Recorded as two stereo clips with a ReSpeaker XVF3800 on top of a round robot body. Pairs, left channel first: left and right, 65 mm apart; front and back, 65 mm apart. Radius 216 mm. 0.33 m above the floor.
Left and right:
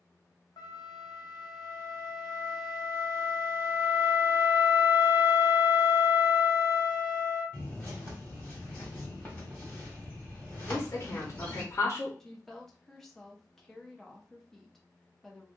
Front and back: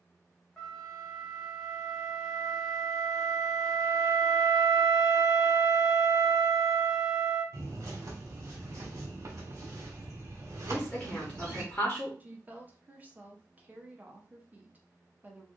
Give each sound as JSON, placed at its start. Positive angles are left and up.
{"t": 0.6, "sound": "a flute", "azimuth_deg": 80, "distance_m": 0.5}
{"t": 7.5, "sound": "a bird", "azimuth_deg": 150, "distance_m": 1.7}
{"t": 10.6, "sound": "a woman speaking", "azimuth_deg": 75, "distance_m": 1.1}
{"t": 12.2, "sound": "a woman speaking", "azimuth_deg": 170, "distance_m": 0.9}